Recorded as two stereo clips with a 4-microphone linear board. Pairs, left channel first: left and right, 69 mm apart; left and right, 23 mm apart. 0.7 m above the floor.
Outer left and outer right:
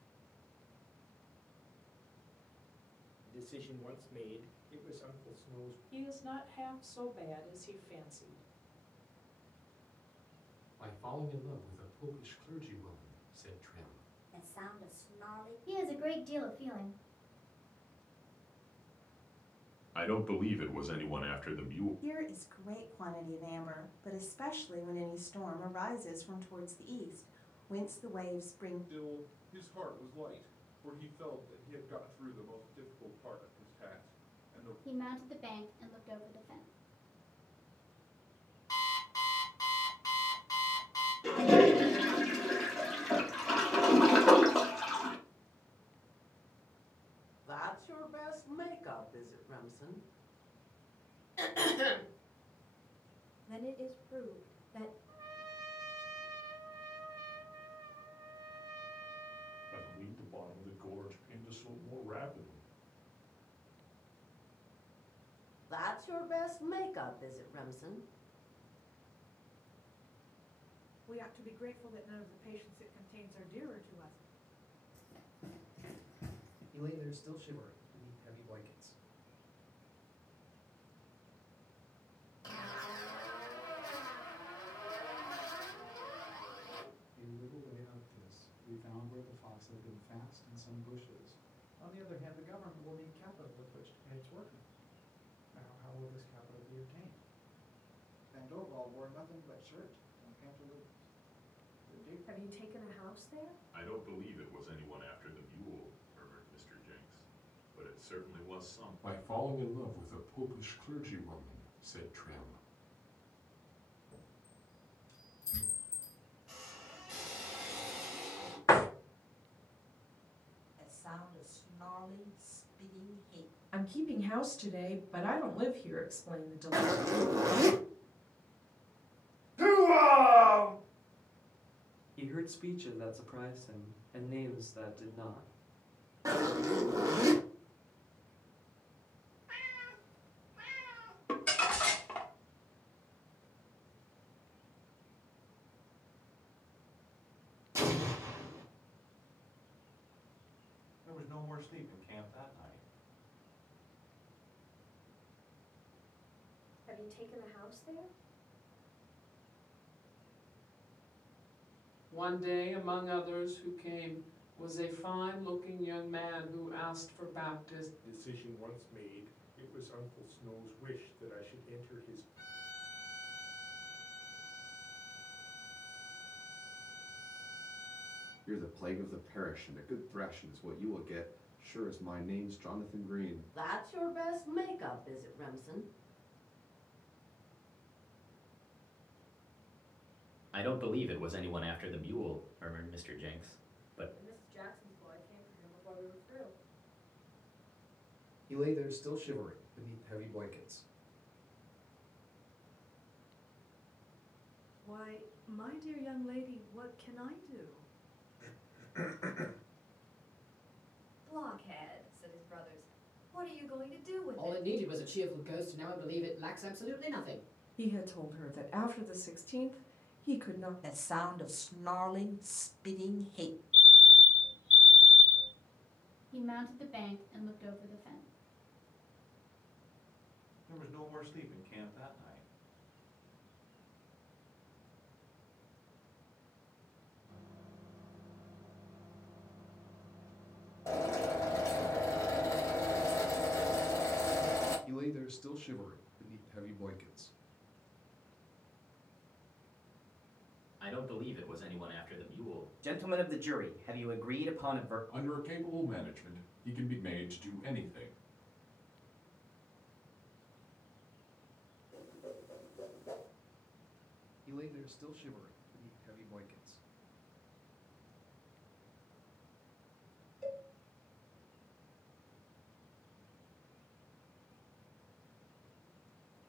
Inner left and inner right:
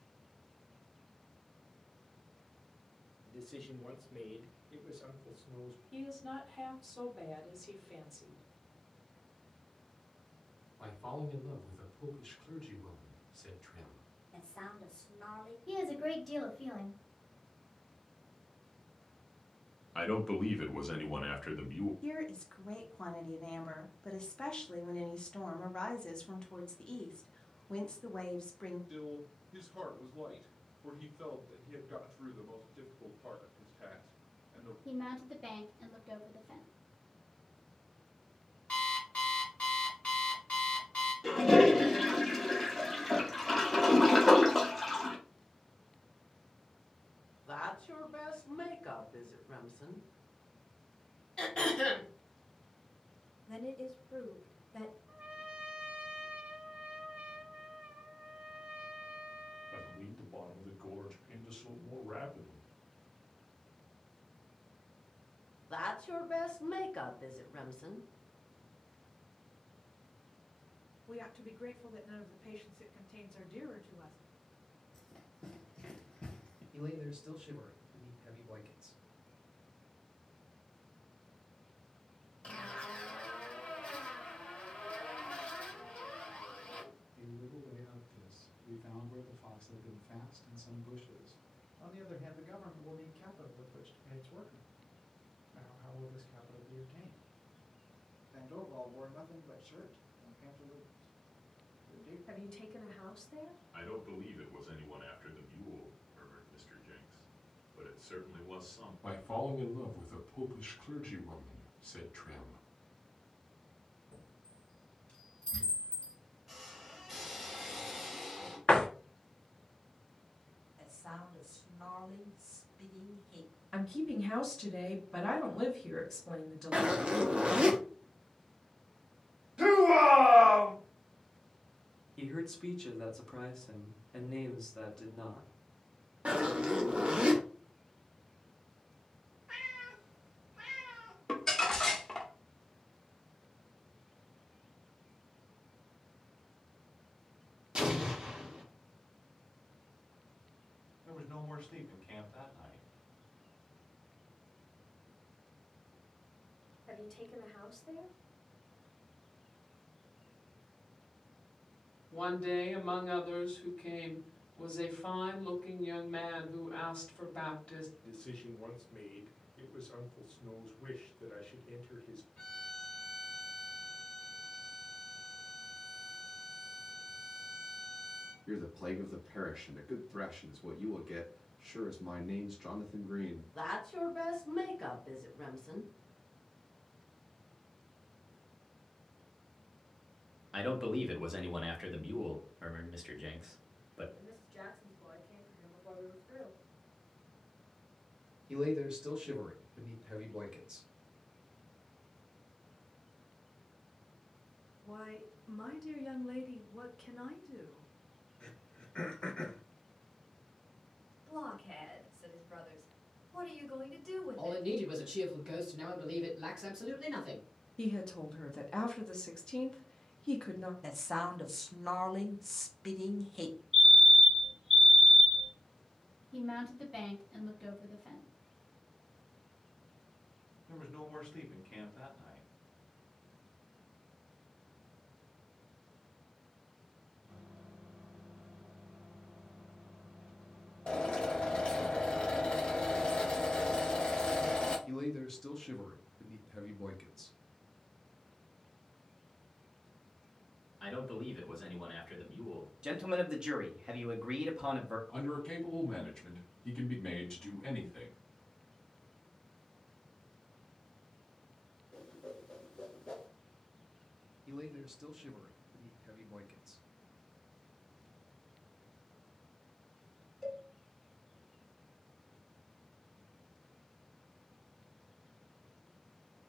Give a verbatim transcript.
Decision once made, it was Uncle Snow's. He is not half so bad as he fancied. Like falling in love with a popish clergywoman, said Trim. That sounded snarly. He has a great deal of feeling. I don't believe it was anyone after the mule. Here is great quantity of amber, but especially when any storm arises from towards the east, whence the waves bring... Still, his heart was light, for he felt that he had got through the most difficult part of his task. And the... He mounted the bank and looked over the fence. That's your best makeup, is it, Remsen? Then it is proved that... I believe the bottom of the gorge began to slope more rapidly. That's your best makeup, is it, Remsen? We ought to be grateful that none of the patients it contains are dearer to us. He lay there still shivering beneath heavy blankets. A little way up this, we found where the fox had been fast in some bushes. On the other hand, the government will need capital with which to pay its workers. Now, how will this capital be obtained? Van Dorval wore nothing but shirt and pantaloons. Have you taken a house there? I don't believe it was anyone after the mule, murmured Mister Jenks. But it certainly was some. Like falling in love with a popish clergywoman, said Trim. A sound of snarling, spitting hate. I'm keeping house today, but I don't live here, explained the deliverer. He heard speeches that surprised him, and names that did not. There was no more sleep in camp that night. Have you taken a house there? One day, among others who came, was a fine-looking young man who asked for Baptist. Decision once made, it was Uncle Snow's wish that I should enter his... You're the plague of the parish, and a good thrashing is what you will get, sure as my name's Jonathan Green. That's your best makeup, is it, Remsen? I don't believe it was anyone after the mule, murmured Mister Jenks. But Missus Jackson's boy came for him before we were through. He lay there still shivering beneath heavy blankets. Why, my dear young lady, what can I do? Blockhead, said his brothers. What are you going to do with it? All it needed was a cheerful ghost, and now I believe it lacks absolutely nothing. He had told her that after the sixteenth, he could not... A sound of snarling, spitting hate. He mounted the bank and looked over the fence. There was no more sleep in camp that night. He lay there still shivering beneath heavy blankets. I don't believe it was anyone after the mule. Gentlemen of the jury, have you agreed upon a ver- Under a capable management, he can be made to do anything. He lay there still shivering beneath heavy blankets.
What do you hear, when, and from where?
3.3 s a man speaking: 10° left (ahead or behind), 0.8 m; by 5.8 s 10° right (ahead or behind), 1.1 m
5.9 s a woman speaking: 5° left (ahead or behind), 1.0 m
10.8 s a man speaking: 20° left (ahead or behind), 1.5 m
14.3 s a woman speaking: 35° left (ahead or behind), 1.3 m
15.7 s a woman speaking: 10° left (ahead or behind), 1.3 m
19.9 s a man speaking: 15° left (ahead or behind), 0.6 m
22.0 s a woman speaking: 40° left (ahead or behind), 0.7 m
28.9 s a man speaking: 25° right (ahead or behind), 0.7 m
34.9 s a woman speaking: 5° left (ahead or behind), 0.7 m
38.7 s an alarm clock: 60° left (ahead or behind), 1.4 m
41.2 s a toilet flushing: centre (ahead or behind), 0.8 m
47.5 s a woman speaking: 50° left (ahead or behind), 0.8 m
51.4 s throat clearing: 40° left (ahead or behind), 1.1 m
53.5 s a woman speaking: 15° left (ahead or behind), 0.7 m
55.1 s a trumpet: 70° right (ahead or behind), 0.5 m
59.7 s a man speaking: 25° left (ahead or behind), 1.1 m
65.7 s a woman speaking: 50° left (ahead or behind), 0.7 m
71.1 s a woman speaking: 25° left (ahead or behind), 1.0 m
74.9 s running footsteps: 15° left (ahead or behind), 0.9 m; by 76.6 s 50° left (ahead or behind), 0.9 m
76.7 s a man speaking: 40° right (ahead or behind), 0.9 m
82.4 s a zipper: 80° left, 1.1 m
87.2 s a man speaking: 55° left (ahead or behind), 1.6 m
91.8 s a man speaking: 20° left (ahead or behind), 0.8 m
98.3 s a man speaking: 5° left (ahead or behind), 1.7 m
102.3 s a woman speaking: 25° left (ahead or behind), 0.7 m
103.7 s a man speaking: centre (ahead or behind), 1.5 m
109.0 s a man speaking: 55° left (ahead or behind), 1.7 m
114.1 s a chime: 50° left (ahead or behind), 1.6 m
115.5 s a squeak: 5° right (ahead or behind), 1.1 m
118.7 s a door slam: 60° left (ahead or behind), 0.6 m
120.8 s a woman speaking: 10° left (ahead or behind), 1.7 m
123.7 s a woman speaking: 10° left (ahead or behind), 1.7 m
126.7 s a zipper: 55° right (ahead or behind), 0.6 m
129.6 s a shout: 40° right (ahead or behind), 1.3 m
132.2 s a man speaking: 20° left (ahead or behind), 1.0 m
136.2 s a zipper: 55° right (ahead or behind), 0.7 m
139.5 s a cat meowing: 20° right (ahead or behind), 0.6 m
141.3 s crumpling: 20° left (ahead or behind), 0.8 m
147.8 s an explosion: 45° right (ahead or behind), 0.9 m
151.1 s a man speaking: 60° left (ahead or behind), 1.3 m
156.9 s a woman speaking: 15° left (ahead or behind), 1.3 m
162.1 s a woman speaking: 60° left (ahead or behind), 1.3 m
168.0 s a man speaking: 35° left (ahead or behind), 0.9 m
172.4 s a violin: 55° left (ahead or behind), 1.0 m
178.5 s a man speaking: 25° right (ahead or behind), 1.4 m
183.6 s a woman speaking: 15° left (ahead or behind), 0.7 m
190.5 s a man speaking: 20° right (ahead or behind), 0.7 m
194.2 s a woman speaking: centre (ahead or behind), 1.5 m
198.5 s a man speaking: 35° right (ahead or behind), 0.9 m
204.8 s a woman speaking: 5° right (ahead or behind), 0.7 m
208.4 s throat clearing: 45° left (ahead or behind), 0.6 m
211.3 s a woman speaking: centre (ahead or behind), 1.4 m
214.4 s a man speaking: 35° right (ahead or behind), 1.4 m
217.8 s a woman speaking: 30° left (ahead or behind), 0.7 m
220.8 s a woman speaking: centre (ahead or behind), 0.5 m
223.7 s a fire alarm: 10° right (ahead or behind), 1.4 m
226.3 s a woman speaking: 5° right (ahead or behind), 1.5 m
230.7 s a man speaking: 40° left (ahead or behind), 1.1 m
237.3 s a microwave: 70° right (ahead or behind), 0.9 m
240.9 s a drill: 50° left (ahead or behind), 0.8 m
244.9 s a man speaking: 10° left (ahead or behind), 0.6 m
250.8 s a man speaking: centre (ahead or behind), 1.6 m
252.8 s a man speaking: 35° right (ahead or behind), 0.7 m
255.1 s a man speaking: 20° left (ahead or behind), 1.1 m
261.9 s a whoosh: 40° left (ahead or behind), 0.7 m
264.5 s a man speaking: 20° right (ahead or behind), 0.5 m
270.4 s a cowbell: 5° left (ahead or behind), 1.7 m